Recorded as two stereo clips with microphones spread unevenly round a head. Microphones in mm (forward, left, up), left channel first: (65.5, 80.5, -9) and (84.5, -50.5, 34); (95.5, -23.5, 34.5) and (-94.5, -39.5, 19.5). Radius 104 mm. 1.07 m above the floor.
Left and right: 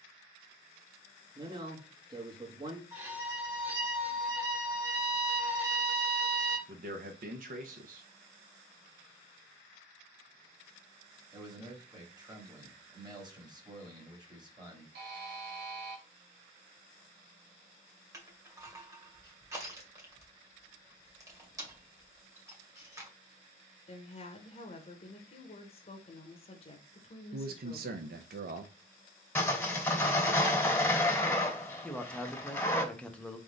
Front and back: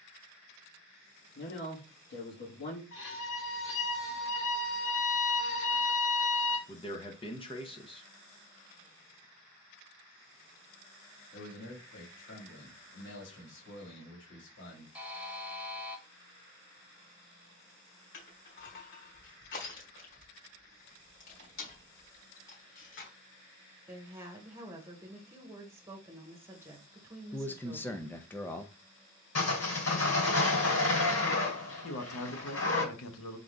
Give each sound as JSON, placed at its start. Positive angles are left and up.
{"t": 1.4, "sound": "a woman speaking", "azimuth_deg": -20, "distance_m": 2.0}
{"t": 2.9, "sound": "a violin", "azimuth_deg": -10, "distance_m": 2.0}
{"t": 6.7, "sound": "a man speaking", "azimuth_deg": -60, "distance_m": 1.0}
{"t": 11.3, "sound": "a man speaking", "azimuth_deg": -20, "distance_m": 2.5}
{"t": 14.9, "sound": "a buzzer", "azimuth_deg": -95, "distance_m": 1.3}
{"t": 18.1, "sound": "crushing", "azimuth_deg": -20, "distance_m": 2.0}
{"t": 23.9, "sound": "a woman speaking", "azimuth_deg": 110, "distance_m": 1.1}
{"t": 27.3, "sound": "a man speaking", "azimuth_deg": -75, "distance_m": 0.6}
{"t": 29.4, "sound": "sawing", "azimuth_deg": 20, "distance_m": 3.0}
{"t": 31.8, "sound": "a man speaking", "azimuth_deg": 20, "distance_m": 1.1}